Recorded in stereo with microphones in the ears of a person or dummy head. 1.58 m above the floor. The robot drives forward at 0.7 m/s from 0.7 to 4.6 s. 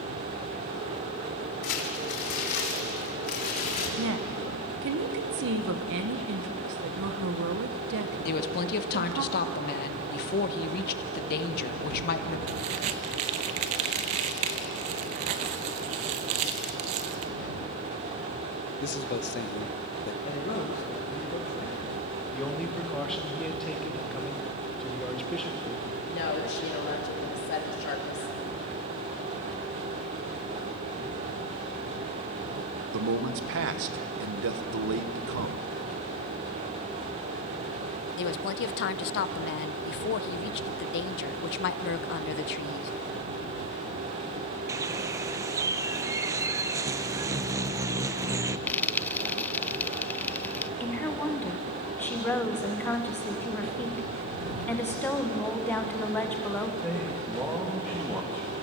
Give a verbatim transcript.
Yeah. Can you conceive of any interest that your heroic death? There was plenty of time to stop the man before he reached the danger, which might have... This is about Saint Louis. And it was. The only precaution he had taken in coming to the Archbishopry. No, it should have left him in a sudden sharpness. The moments passed, and death delayed to come. There was plenty of time to stop the man before he reached the danger which might lurk under the trees. In her wonder, she rose unconsciously to her feet, and a stone rolled down to the ledge below. Hey, long she watched.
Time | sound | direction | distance
1.6 | crumpling | 70° left (ahead or behind) | 3 m
4.0 | a woman speaking | 75° right (ahead or behind) | 1.1 m
8.2 | a woman speaking | 45° left (ahead or behind) | 1.4 m
12.5 | a crack | 40° right (ahead or behind) | 0.9 m
18.8 | a man speaking | 55° left (ahead or behind) | 1.0 m
20.2 | a man speaking | 40° left (ahead or behind) | 2 m
22.3 | a man speaking | 10° left (ahead or behind) | 2.0 m
26.0 | a woman speaking | 60° left (ahead or behind) | 2 m
32.9 | a man speaking | 60° right (ahead or behind) | 1.0 m
38.2 | a woman speaking | 60° left (ahead or behind) | 0.8 m
44.7 | a bird | 20° right (ahead or behind) | 0.6 m
48.7 | frying | 5° left (ahead or behind) | 0.5 m
50.8 | a woman speaking | 15° left (ahead or behind) | 1.6 m
56.8 | a man speaking | 5° right (ahead or behind) | 2 m